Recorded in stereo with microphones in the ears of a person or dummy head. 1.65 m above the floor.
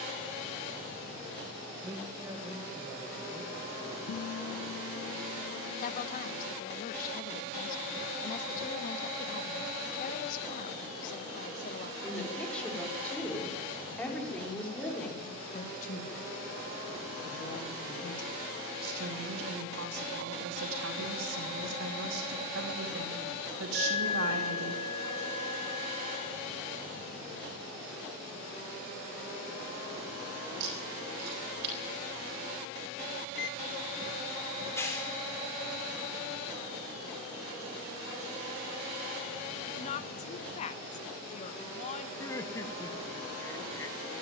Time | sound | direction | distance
1.8 | a woman speaking | 15° right (ahead or behind) | 1.9 m
4.1 | a guitar | 60° left (ahead or behind) | 0.6 m
5.8 | a woman speaking | 45° left (ahead or behind) | 1.3 m
12.0 | a woman speaking | 5° left (ahead or behind) | 5 m
15.5 | a man speaking | 50° left (ahead or behind) | 3 m
18.8 | a woman speaking | 85° right | 3 m
23.8 | an alarm | 15° left (ahead or behind) | 10 m
30.6 | chewing | 65° right (ahead or behind) | 4 m
33.3 | a microwave | 60° left (ahead or behind) | 0.8 m
34.6 | a clap | 15° left (ahead or behind) | 4 m
39.7 | a woman speaking | 45° left (ahead or behind) | 1.6 m
42.2 | laughter | 20° left (ahead or behind) | 1.2 m